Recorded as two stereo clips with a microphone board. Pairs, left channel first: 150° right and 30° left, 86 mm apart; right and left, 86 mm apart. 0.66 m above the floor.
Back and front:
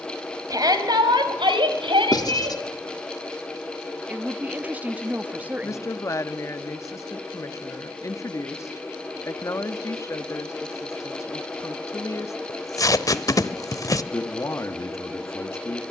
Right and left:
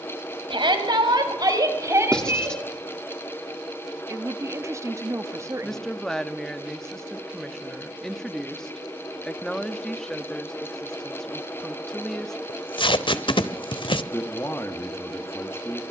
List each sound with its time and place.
0.5 s a shout: 75° left, 3.5 m; by 2.6 s 25° left, 4 m
2.1 s writing: 165° right, 1.9 m
4.1 s a woman speaking: 85° left, 0.7 m
5.6 s a woman speaking: 170° right, 1.0 m
12.5 s tape being pulled: 105° right, 0.9 m
14.1 s a man speaking: 125° right, 1.3 m